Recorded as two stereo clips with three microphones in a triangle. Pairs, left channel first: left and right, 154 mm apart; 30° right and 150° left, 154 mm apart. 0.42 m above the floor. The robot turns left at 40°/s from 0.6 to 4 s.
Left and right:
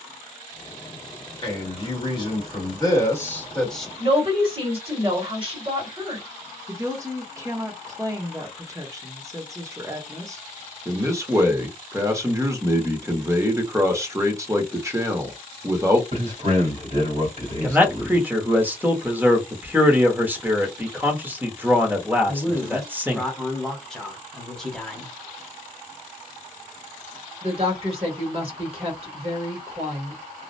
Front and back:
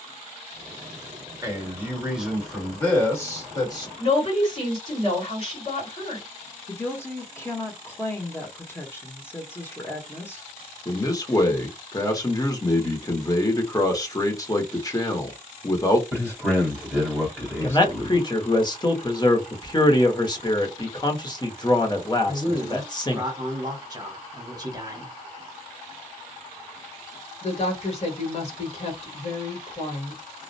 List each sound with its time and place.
1.4 s a man speaking: 100° left, 1.5 m; by 3.9 s straight ahead, 1.5 m
4.0 s a woman speaking: 60° right, 1.9 m
6.7 s a woman speaking: 75° right, 0.8 m
10.8 s a man speaking: 50° right, 0.8 m
16.1 s a man speaking: 100° right, 1.7 m
17.6 s a man speaking: 25° right, 0.9 m
22.3 s a man speaking: 175° left, 1.0 m
27.4 s a woman speaking: 55° right, 1.3 m